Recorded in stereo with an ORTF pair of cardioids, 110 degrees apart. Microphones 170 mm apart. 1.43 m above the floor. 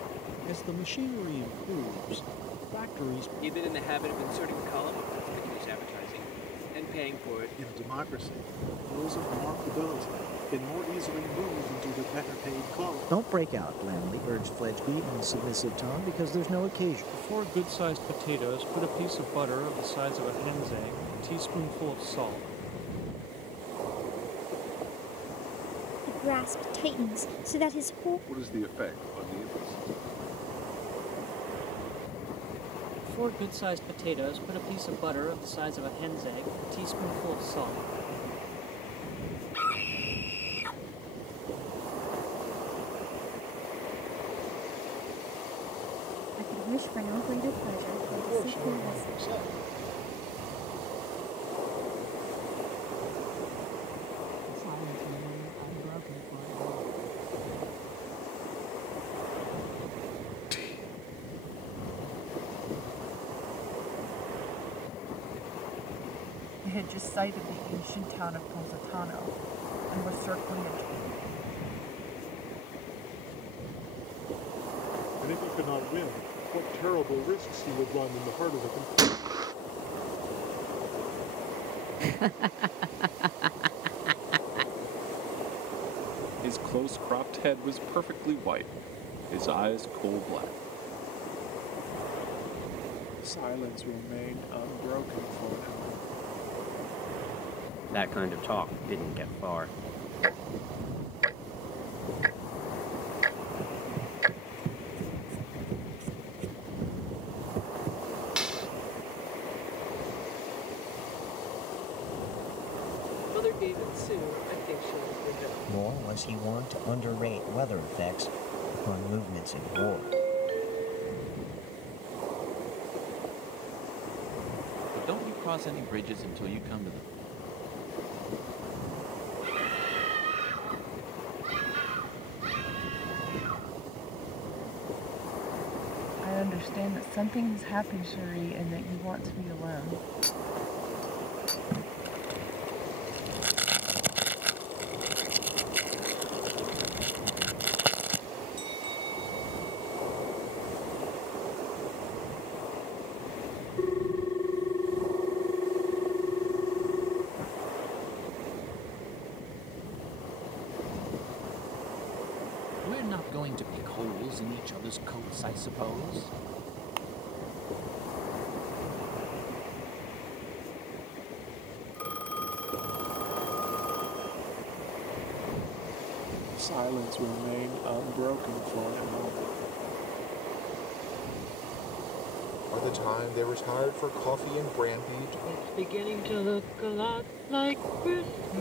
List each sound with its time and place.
0.5 s a man speaking: 40° left
3.4 s a man speaking: 70° left
7.6 s a man speaking: 5° right
13.1 s a man speaking: 20° right
17.1 s a man speaking: 35° right
26.1 s a woman speaking: 40° left
28.3 s a man speaking: 10° right
33.0 s a man speaking: 35° right
39.5 s a scream: 10° left
46.4 s a woman speaking: 20° right
48.1 s a man speaking: 30° right
54.5 s a woman speaking: 70° right
60.5 s whispering: 65° left
66.6 s a woman speaking: 15° right
75.2 s a man speaking: 55° left
79.0 s a gunshot: 25° right
82.0 s laughter: 65° right
86.4 s a man speaking: 65° right
93.2 s a woman speaking: 65° left
97.9 s a man speaking: 10° left
100.2 s ticking: 20° right
103.6 s running footsteps: 45° right
108.4 s a clap: 5° right
113.3 s a woman speaking: 65° left
115.7 s a man speaking: 40° left
119.8 s a doorbell: 40° right
125.0 s a man speaking: 70° right
129.4 s a scream: 40° right
136.2 s a woman speaking: 5° left
140.2 s a clink: 5° left
141.7 s tape being pulled: 10° right
148.6 s a bell: 30° right
153.8 s a ringtone: 20° left
157.4 s a whoosh: 40° left
162.8 s a man speaking: 30° right
167.0 s a camera shutter: 65° right
171.9 s a phone ringing: 10° left
176.5 s a woman speaking: 40° right
182.7 s a man speaking: 30° left
185.5 s singing: 5° left